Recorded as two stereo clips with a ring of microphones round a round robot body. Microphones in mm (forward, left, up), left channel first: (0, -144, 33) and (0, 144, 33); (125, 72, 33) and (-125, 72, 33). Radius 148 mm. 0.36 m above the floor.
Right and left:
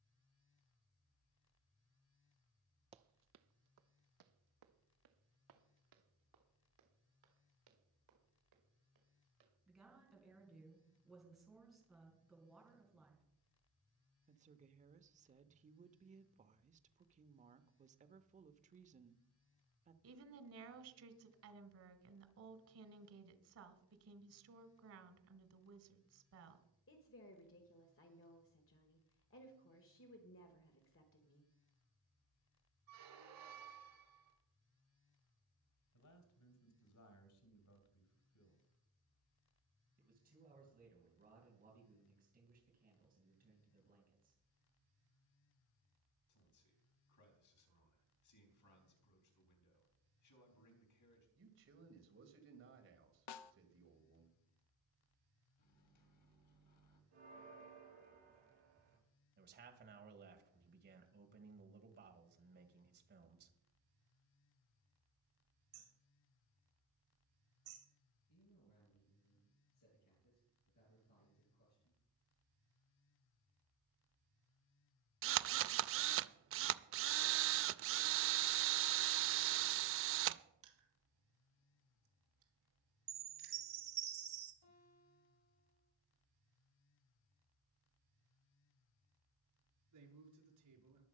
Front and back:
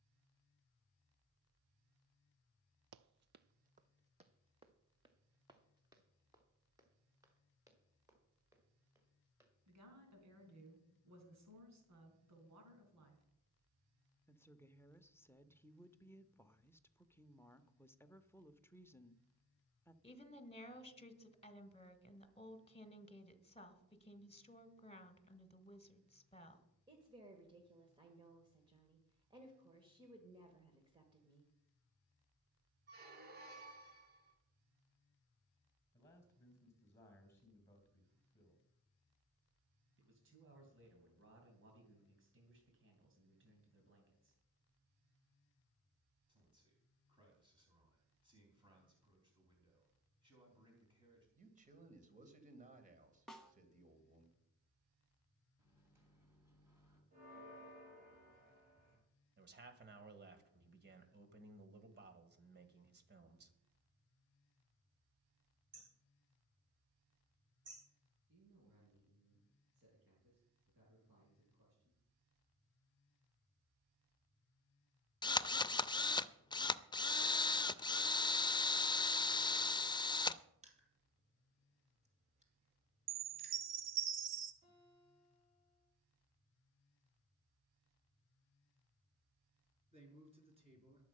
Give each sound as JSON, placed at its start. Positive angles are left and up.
{"t": 2.9, "sound": "running footsteps", "azimuth_deg": 160, "distance_m": 0.6}
{"t": 9.7, "sound": "a woman speaking", "azimuth_deg": 180, "distance_m": 4.5}
{"t": 14.3, "sound": "a woman speaking", "azimuth_deg": 70, "distance_m": 0.8}
{"t": 20.0, "sound": "a woman speaking", "azimuth_deg": 65, "distance_m": 1.7}
{"t": 26.9, "sound": "a woman speaking", "azimuth_deg": -115, "distance_m": 1.4}
{"t": 32.9, "sound": "a squeak", "azimuth_deg": 130, "distance_m": 1.7}
{"t": 35.9, "sound": "a man speaking", "azimuth_deg": -80, "distance_m": 3.0}
{"t": 40.0, "sound": "a man speaking", "azimuth_deg": 150, "distance_m": 3.5}
{"t": 46.3, "sound": "a man speaking", "azimuth_deg": -105, "distance_m": 3.5}
{"t": 51.4, "sound": "a man speaking", "azimuth_deg": 125, "distance_m": 2.5}
{"t": 53.3, "sound": "a snare drum", "azimuth_deg": -90, "distance_m": 0.5}
{"t": 55.6, "sound": "a microwave", "azimuth_deg": -100, "distance_m": 2.5}
{"t": 57.1, "sound": "a bell", "azimuth_deg": 125, "distance_m": 7.0}
{"t": 59.4, "sound": "a man speaking", "azimuth_deg": 140, "distance_m": 2.0}
{"t": 65.7, "sound": "hammering", "azimuth_deg": 135, "distance_m": 9.0}
{"t": 68.3, "sound": "a man speaking", "azimuth_deg": -125, "distance_m": 6.0}
{"t": 75.2, "sound": "a drill", "azimuth_deg": 70, "distance_m": 0.5}
{"t": 80.6, "sound": "crushing", "azimuth_deg": 115, "distance_m": 2.5}
{"t": 83.1, "sound": "a chime", "azimuth_deg": 160, "distance_m": 1.2}
{"t": 84.6, "sound": "a guitar", "azimuth_deg": -100, "distance_m": 8.5}
{"t": 89.9, "sound": "a man speaking", "azimuth_deg": 115, "distance_m": 5.0}